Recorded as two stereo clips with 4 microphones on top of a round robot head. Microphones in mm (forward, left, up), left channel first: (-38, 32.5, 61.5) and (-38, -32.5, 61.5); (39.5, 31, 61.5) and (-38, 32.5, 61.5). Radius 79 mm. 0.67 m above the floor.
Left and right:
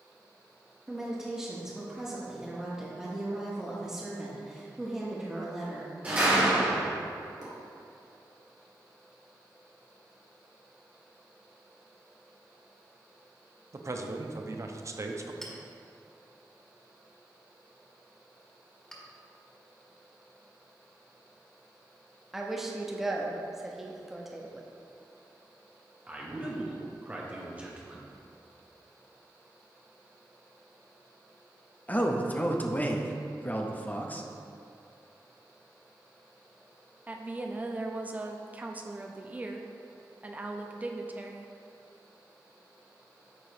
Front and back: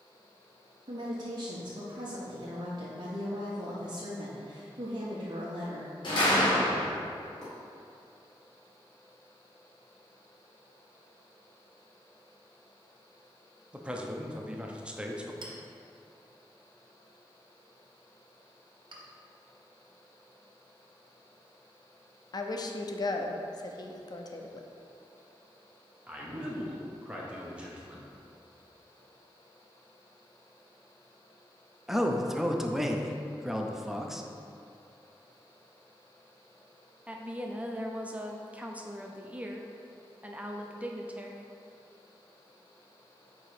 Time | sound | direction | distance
0.9 | a woman speaking | 170° right | 1.1 m
6.0 | a door slam | 20° right | 2.0 m
7.4 | a pop | 85° right | 2 m
13.7 | a man speaking | 110° right | 0.7 m
15.4 | a clink | 175° left | 1.4 m
22.3 | a woman speaking | 5° right | 0.7 m
26.1 | a man speaking | 125° right | 1.0 m
31.9 | a man speaking | 100° left | 0.7 m
37.1 | a woman speaking | 130° right | 0.6 m